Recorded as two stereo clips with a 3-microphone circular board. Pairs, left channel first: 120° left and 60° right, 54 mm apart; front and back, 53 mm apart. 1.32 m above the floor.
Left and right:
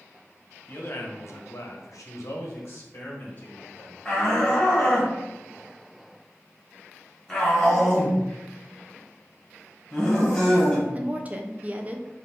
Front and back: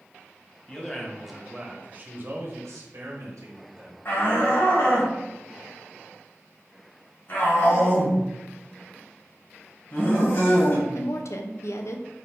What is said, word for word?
The other animals are glad, for she was always experimenting with them. Morton, he added,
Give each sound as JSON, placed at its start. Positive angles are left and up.
{"t": 0.7, "sound": "a man speaking", "azimuth_deg": 70, "distance_m": 1.0}
{"t": 4.0, "sound": "a shout", "azimuth_deg": 35, "distance_m": 2.0}
{"t": 10.9, "sound": "a woman speaking", "azimuth_deg": 0, "distance_m": 0.5}